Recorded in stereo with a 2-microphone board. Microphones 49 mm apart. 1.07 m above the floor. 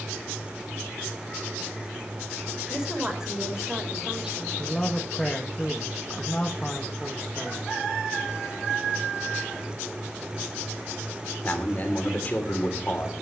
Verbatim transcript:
This is what I'm going to start the function. There's a lot of prayer too. It's now five forty-five. Now and then one of the children would pause.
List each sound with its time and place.
2.7 s a woman speaking: 15° right (ahead or behind), 5 m
4.6 s a man speaking: 15° left (ahead or behind), 1.7 m
11.4 s a man speaking: 35° left (ahead or behind), 3 m